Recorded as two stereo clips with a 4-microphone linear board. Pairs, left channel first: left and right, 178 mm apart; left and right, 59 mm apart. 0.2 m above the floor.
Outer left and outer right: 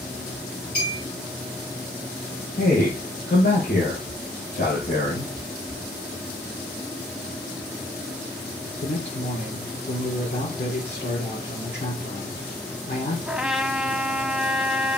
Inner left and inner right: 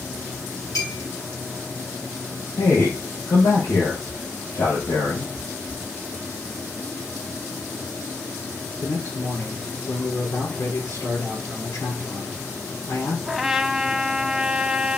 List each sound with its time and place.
0.8 s a clink: 65° left (ahead or behind), 6 m
2.6 s a man speaking: 70° left (ahead or behind), 4.5 m
8.8 s a man speaking: 70° left (ahead or behind), 4.5 m
13.3 s a trumpet: 5° right (ahead or behind), 0.9 m